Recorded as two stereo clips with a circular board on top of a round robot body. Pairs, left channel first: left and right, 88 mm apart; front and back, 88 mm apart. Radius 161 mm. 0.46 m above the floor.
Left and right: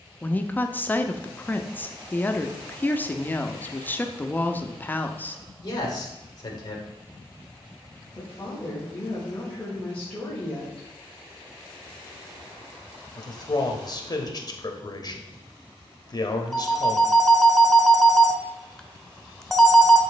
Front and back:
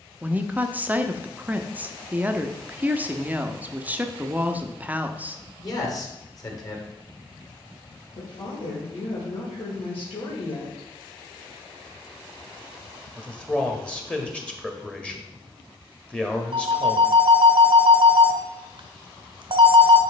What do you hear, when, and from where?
0.2 s a woman speaking: 130° left, 0.9 m
5.6 s a man speaking: 45° left, 2.5 m
8.2 s a woman speaking: 15° left, 2.5 m
13.2 s a man speaking: 75° left, 1.5 m
16.5 s a phone ringing: 175° left, 0.9 m